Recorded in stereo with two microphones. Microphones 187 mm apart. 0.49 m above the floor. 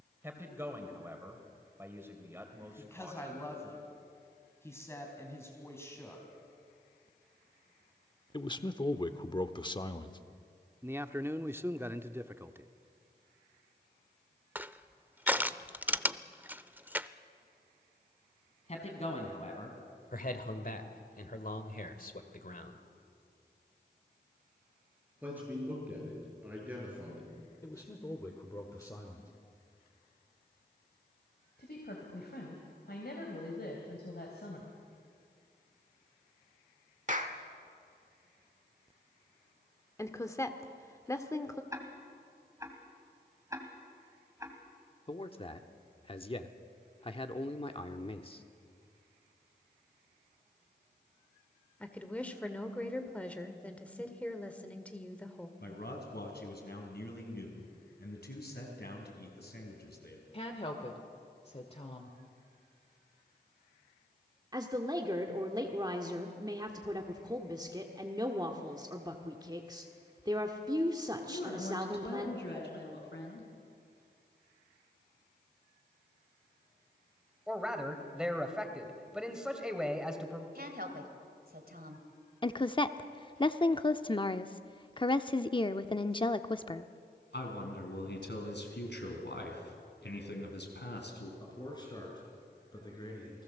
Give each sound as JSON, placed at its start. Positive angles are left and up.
{"t": 0.2, "sound": "a man speaking", "side_deg": -15, "distance_m": 2.5}
{"t": 2.8, "sound": "a woman speaking", "side_deg": 15, "distance_m": 3.5}
{"t": 8.3, "sound": "a man speaking", "side_deg": 25, "distance_m": 1.0}
{"t": 10.8, "sound": "a man speaking", "side_deg": -15, "distance_m": 0.8}
{"t": 14.6, "sound": "crushing", "side_deg": -10, "distance_m": 0.5}
{"t": 18.7, "sound": "a man speaking", "side_deg": 40, "distance_m": 3.5}
{"t": 20.1, "sound": "a man speaking", "side_deg": 55, "distance_m": 1.8}
{"t": 25.2, "sound": "a man speaking", "side_deg": -10, "distance_m": 8.0}
{"t": 27.6, "sound": "a man speaking", "side_deg": 20, "distance_m": 1.7}
{"t": 31.6, "sound": "a woman speaking", "side_deg": 65, "distance_m": 3.0}
{"t": 37.1, "sound": "a clap", "side_deg": -45, "distance_m": 1.4}
{"t": 40.0, "sound": "a woman speaking", "side_deg": 15, "distance_m": 1.3}
{"t": 41.7, "sound": "ticking", "side_deg": -20, "distance_m": 2.5}
{"t": 45.1, "sound": "a man speaking", "side_deg": 30, "distance_m": 1.1}
{"t": 51.8, "sound": "a woman speaking", "side_deg": 5, "distance_m": 1.7}
{"t": 55.6, "sound": "a man speaking", "side_deg": 65, "distance_m": 5.0}
{"t": 60.3, "sound": "a woman speaking", "side_deg": 35, "distance_m": 1.6}
{"t": 64.5, "sound": "a woman speaking", "side_deg": -25, "distance_m": 1.5}
{"t": 71.3, "sound": "a woman speaking", "side_deg": 80, "distance_m": 6.0}
{"t": 77.5, "sound": "a man speaking", "side_deg": -5, "distance_m": 2.5}
{"t": 80.5, "sound": "a woman speaking", "side_deg": -60, "distance_m": 2.5}
{"t": 82.4, "sound": "a woman speaking", "side_deg": 30, "distance_m": 0.7}
{"t": 87.3, "sound": "a man speaking", "side_deg": 80, "distance_m": 4.0}
{"t": 91.4, "sound": "a man speaking", "side_deg": 25, "distance_m": 5.5}